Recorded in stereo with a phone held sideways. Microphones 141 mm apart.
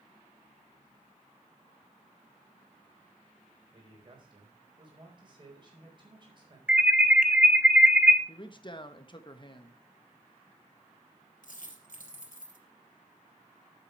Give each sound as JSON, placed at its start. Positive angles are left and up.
{"t": 3.7, "sound": "a man speaking", "side_deg": -35, "distance_m": 4.5}
{"t": 6.7, "sound": "an alarm", "side_deg": -10, "distance_m": 1.0}
{"t": 8.3, "sound": "a man speaking", "side_deg": 35, "distance_m": 1.3}
{"t": 11.4, "sound": "a dropped coin", "side_deg": 70, "distance_m": 3.5}